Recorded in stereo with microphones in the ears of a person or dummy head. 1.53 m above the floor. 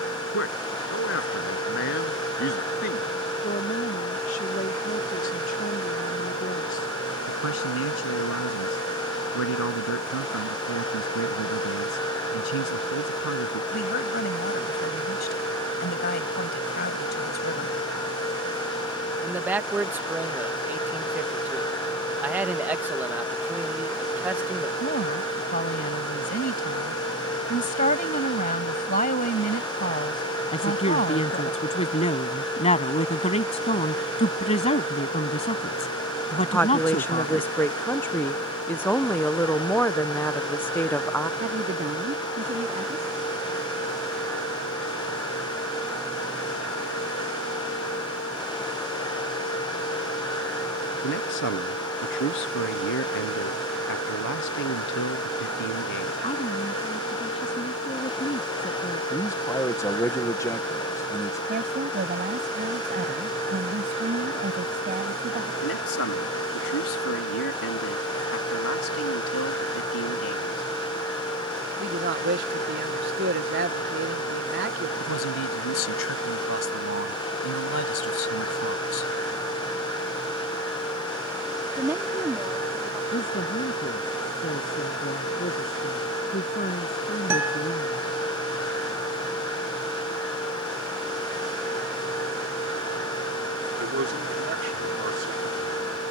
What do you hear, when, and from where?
0.3 s a man speaking: 60° left (ahead or behind); by 3.1 s 50° left (ahead or behind)
3.4 s a woman speaking: 45° left (ahead or behind)
7.3 s a man speaking: 90° left
13.7 s a woman speaking: 50° left (ahead or behind)
19.2 s a man speaking: 10° right (ahead or behind)
24.8 s a woman speaking: 50° left (ahead or behind)
30.5 s a woman speaking: 30° left (ahead or behind)
36.4 s a woman speaking: 10° left (ahead or behind)
41.4 s a woman speaking: 35° right (ahead or behind)
51.0 s a man speaking: 60° left (ahead or behind)
56.2 s a woman speaking: 25° left (ahead or behind)
59.1 s a man speaking: 15° left (ahead or behind)
61.5 s a woman speaking: 40° right (ahead or behind)
65.6 s a man speaking: 85° left
71.8 s a man speaking: 65° right (ahead or behind)
75.0 s a man speaking: 85° left
81.8 s a woman speaking: 10° right (ahead or behind)
83.1 s a man speaking: 35° left (ahead or behind)
87.3 s a guitar: 10° right (ahead or behind)
93.8 s a man speaking: 60° right (ahead or behind)